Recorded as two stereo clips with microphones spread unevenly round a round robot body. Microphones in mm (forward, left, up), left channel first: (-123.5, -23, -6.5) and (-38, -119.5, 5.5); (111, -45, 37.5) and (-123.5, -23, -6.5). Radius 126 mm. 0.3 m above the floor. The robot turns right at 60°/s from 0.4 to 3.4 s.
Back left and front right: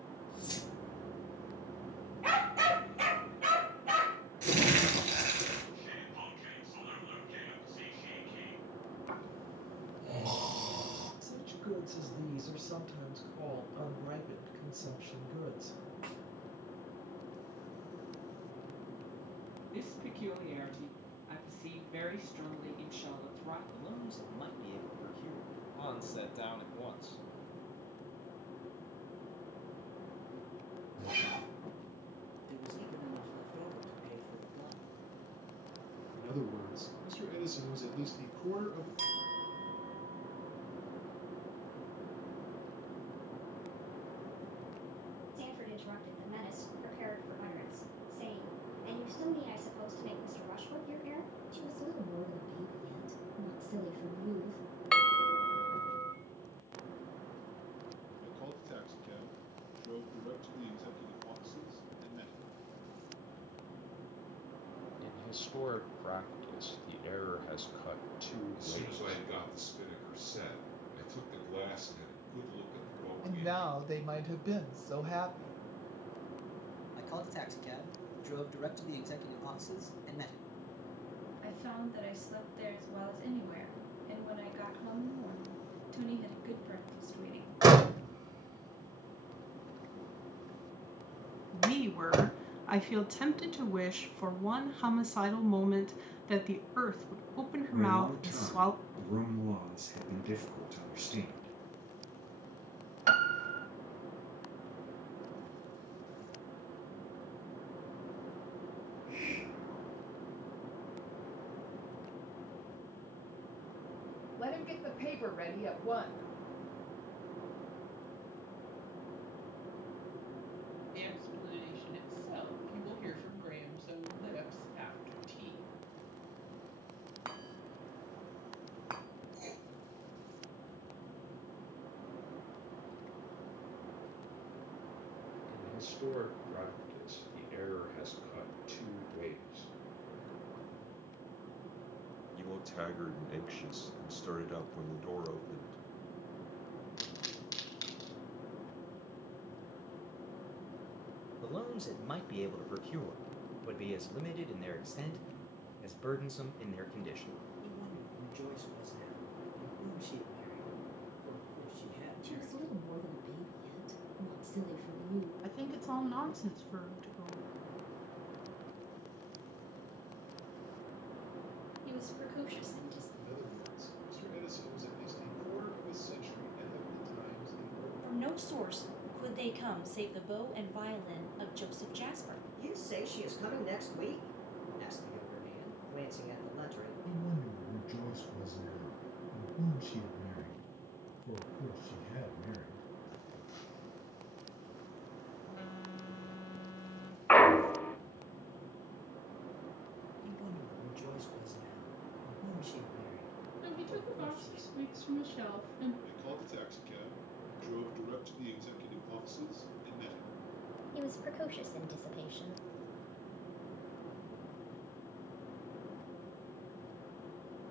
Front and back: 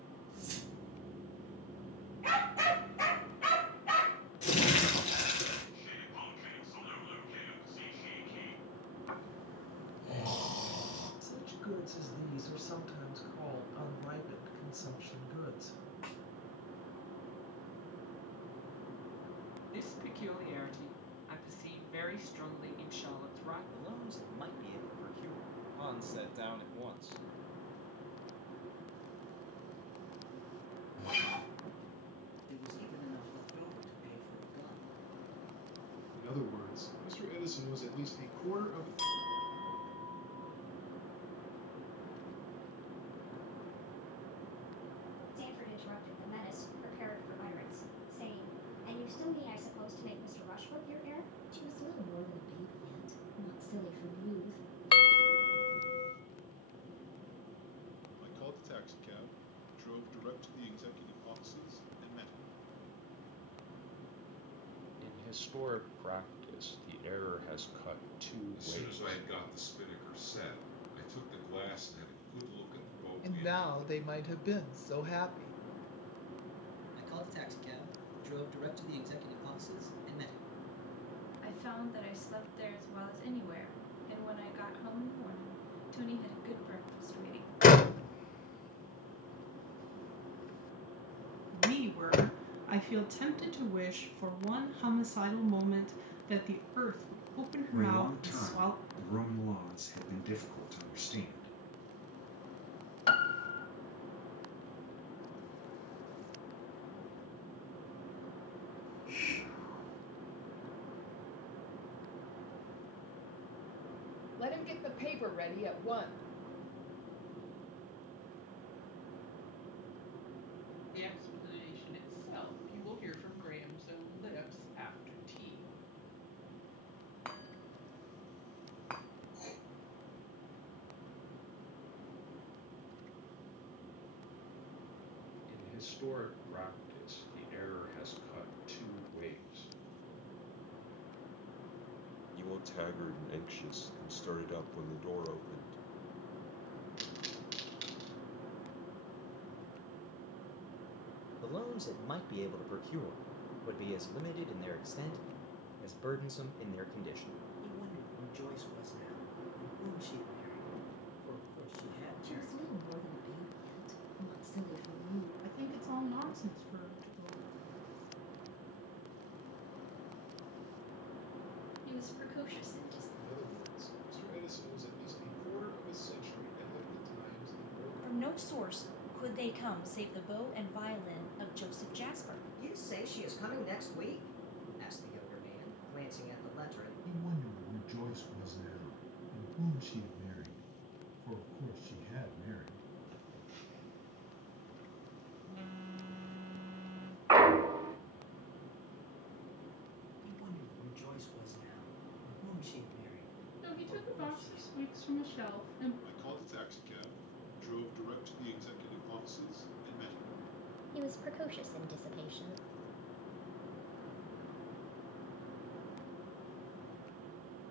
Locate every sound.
0.3 s a whoosh: straight behind, 0.9 m; by 1.1 s 140° right, 0.9 m
2.2 s a dog barking: 130° right, 3 m; by 4.2 s 60° right, 3 m
4.4 s crumpling: 70° right, 3.5 m
5.7 s whispering: 35° right, 3.5 m
9.1 s snoring: 40° right, 5 m
11.2 s a woman speaking: 35° right, 4.5 m
16.0 s a snare drum: 60° right, 4 m
19.7 s a woman speaking: 20° right, 1.9 m
23.7 s a man speaking: 100° left, 1.8 m
25.8 s a man speaking: 125° left, 1.5 m
31.0 s a guitar: 40° right, 5.5 m
32.5 s a man speaking: 55° right, 4.5 m
36.1 s a man speaking: 25° right, 3.5 m
39.0 s a clink: 65° right, 5.5 m
45.4 s a woman speaking: 70° right, 3.5 m
51.5 s a woman speaking: 65° right, 4 m
54.9 s a bell: 65° left, 0.8 m
58.2 s a man speaking: 15° left, 1.3 m
65.0 s a man speaking: 130° left, 1.2 m
68.5 s a man speaking: 45° right, 5.5 m
73.2 s a woman speaking: 5° left, 1.1 m
77.0 s a man speaking: 165° right, 2 m
81.4 s a woman speaking: 45° right, 4 m
87.6 s a door slam: 25° right, 0.7 m
91.5 s a woman speaking: 135° right, 2 m
97.7 s a man speaking: 50° right, 2.5 m
103.1 s a piano: 75° right, 0.7 m
108.9 s a hiss: 30° left, 1.0 m
114.4 s a woman speaking: 65° left, 1.2 m
120.9 s a woman speaking: 50° right, 5.5 m
127.2 s a chime: 100° right, 2 m
129.3 s writing: 30° right, 4 m
135.5 s a man speaking: 60° right, 5.5 m
142.4 s a man speaking: 55° left, 0.9 m
147.0 s a pop: 175° right, 2.5 m
151.4 s a man speaking: 70° left, 0.9 m
157.6 s a man speaking: 45° right, 5 m
162.2 s a woman speaking: 50° right, 2.5 m
165.4 s a woman speaking: 135° right, 2.5 m
171.8 s a woman speaking: 50° right, 5.5 m
173.2 s a man speaking: 70° right, 6 m
178.0 s a woman speaking: 65° right, 2.5 m
182.6 s a man speaking: 80° right, 4.5 m
187.1 s a man speaking: 105° left, 2.5 m
193.1 s a phone buzzing: 170° left, 1.9 m
197.3 s a clunk: 175° left, 0.7 m
200.2 s a man speaking: 55° right, 5.5 m
203.6 s a woman speaking: 60° right, 5.5 m
206.0 s a man speaking: 35° right, 3 m
210.9 s a woman speaking: 145° left, 0.9 m